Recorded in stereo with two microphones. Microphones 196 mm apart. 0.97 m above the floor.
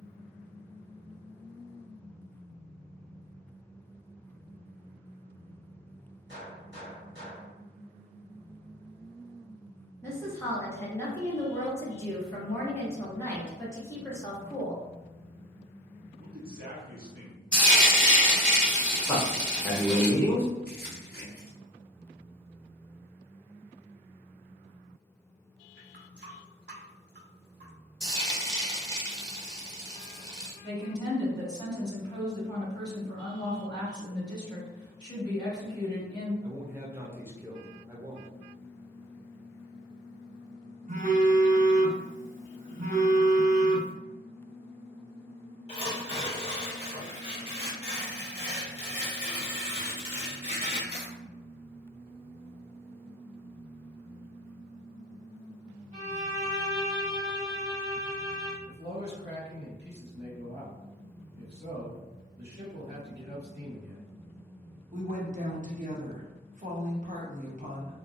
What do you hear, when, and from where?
6.3 s a gunshot: 70° right (ahead or behind), 1.3 m
10.0 s a woman speaking: 15° left (ahead or behind), 0.8 m
16.2 s a man speaking: 50° right (ahead or behind), 0.9 m
17.5 s frying: 10° left (ahead or behind), 1.5 m
19.1 s a man speaking: 10° left (ahead or behind), 0.5 m
20.6 s crumpling: 50° left (ahead or behind), 0.9 m
25.8 s a running tap: 65° right (ahead or behind), 0.7 m
28.0 s frying: 25° right (ahead or behind), 1.1 m
30.6 s a woman speaking: 20° left (ahead or behind), 1.4 m
36.4 s a man speaking: 10° right (ahead or behind), 0.6 m
40.9 s a phone buzzing: 40° right (ahead or behind), 0.6 m
45.7 s tearing paper: 30° left (ahead or behind), 1.0 m
50.9 s a camera shutter: 55° left (ahead or behind), 1.0 m
55.9 s a violin: 40° right (ahead or behind), 1.2 m
58.6 s a man speaking: 55° right (ahead or behind), 1.6 m
64.9 s a woman speaking: 40° right (ahead or behind), 0.8 m